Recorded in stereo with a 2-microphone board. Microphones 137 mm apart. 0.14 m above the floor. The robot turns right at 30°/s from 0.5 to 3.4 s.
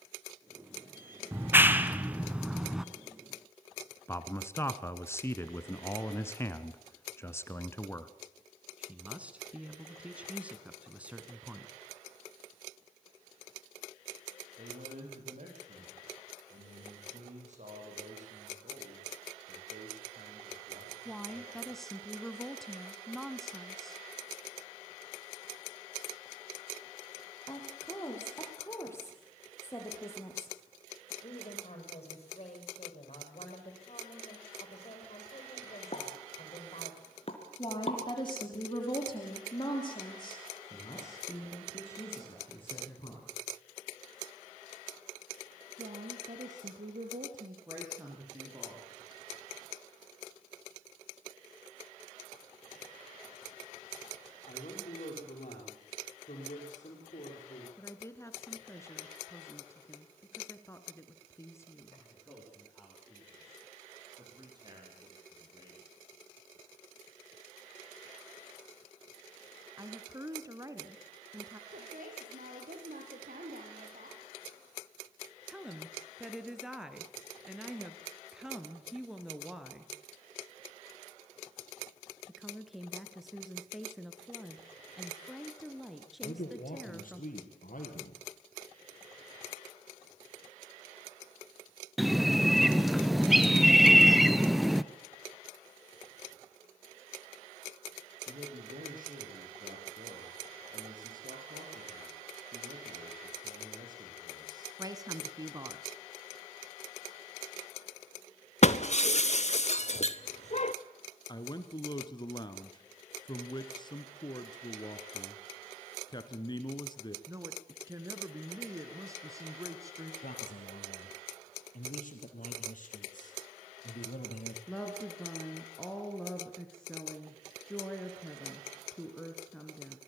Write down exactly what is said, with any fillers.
Baba Mustafa was seated with an awl in his hand, just going to work. She must be able to teach music up to a certain point. They went into the next room, and when the queen saw the racing gold, her face turned to black. Why, that is simply revolting. Nonsense. Of course, of course, said the prisoners. Even hunters with brave children are one of the charming of the Zen races and the life. Why, that is simply revolting. Nonsense. They must be able to teach music up to a certain point. Why, that is simply revolting. Race hunters involved. I only work for land, from which some poor food. But I did have some pleasure in proposing it to him, because I thought that it would please you. Both in our interests, the three characters of the grave. I have perused the writing, and have the grace is now good enough to calm down with that. Tell him that it is I, and I have come, he will know why. The color came back to Susan's face in a flood, and frank delight chased the terror from sleep, either. Race him a few bars. I went below to the lounge, from which some cords were wafting. Captain Nemo was there. No, it, it can never be me. It must be some great street. That is a long way, and we should get light in the streets, and be little there. Love divine, all love excelling, joy of heaven, to earth come down.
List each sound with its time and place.
1.3 s a clap: 15° right (ahead or behind), 1.0 m; by 2.9 s 5° right (ahead or behind), 1.0 m
4.1 s a man speaking: 20° left (ahead or behind), 1.2 m
8.8 s a man speaking: 10° right (ahead or behind), 1.4 m
14.6 s a man speaking: 55° right (ahead or behind), 7.5 m
21.1 s a woman speaking: centre (ahead or behind), 1.0 m
27.5 s a woman speaking: 20° left (ahead or behind), 5 m
31.2 s a woman speaking: 45° left (ahead or behind), 7 m
35.9 s a pop: 45° left (ahead or behind), 2 m
37.6 s a woman speaking: 30° left (ahead or behind), 7 m
40.6 s a man speaking: 35° left (ahead or behind), 9.5 m
45.8 s a woman speaking: 65° right (ahead or behind), 3 m
47.7 s a woman speaking: 25° right (ahead or behind), 5.5 m
54.5 s a man speaking: 60° left (ahead or behind), 5.5 m
57.8 s a woman speaking: 20° left (ahead or behind), 1.9 m
62.0 s a man speaking: centre (ahead or behind), 9.5 m
64.2 s a man speaking: 30° right (ahead or behind), 8.5 m
69.8 s a woman speaking: 20° right (ahead or behind), 1.2 m
71.7 s a woman speaking: 75° right (ahead or behind), 5 m
75.5 s a woman speaking: 5° right (ahead or behind), 1.8 m
82.3 s a woman speaking: centre (ahead or behind), 1.7 m
86.2 s a man speaking: 75° left (ahead or behind), 4 m
92.0 s a bird: centre (ahead or behind), 0.7 m
98.3 s a man speaking: 70° right (ahead or behind), 7 m
104.8 s a woman speaking: 25° right (ahead or behind), 1.1 m
108.6 s breaking glass: 55° left (ahead or behind), 0.6 m
111.3 s a man speaking: 30° left (ahead or behind), 1.7 m
117.3 s a man speaking: 25° right (ahead or behind), 1.7 m
120.2 s a man speaking: 65° left (ahead or behind), 3.5 m
124.7 s a woman speaking: 5° left (ahead or behind), 2 m